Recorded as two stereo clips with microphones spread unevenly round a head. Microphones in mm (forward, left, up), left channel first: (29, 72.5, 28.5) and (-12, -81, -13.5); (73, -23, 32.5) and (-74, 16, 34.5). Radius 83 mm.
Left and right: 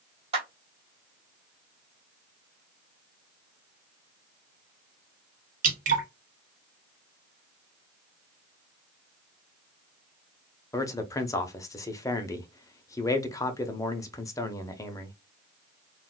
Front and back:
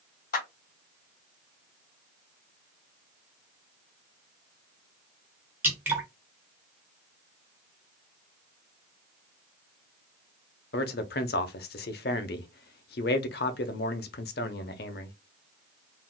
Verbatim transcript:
Over to the Prince office to see Ferrenby. He waved a copy of the morning's Princetonian at Amory.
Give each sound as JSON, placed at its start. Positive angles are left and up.
{"t": 0.3, "sound": "a clap", "azimuth_deg": -50, "distance_m": 2.0}
{"t": 5.6, "sound": "dripping", "azimuth_deg": -125, "distance_m": 1.3}
{"t": 10.7, "sound": "a man speaking", "azimuth_deg": 10, "distance_m": 0.7}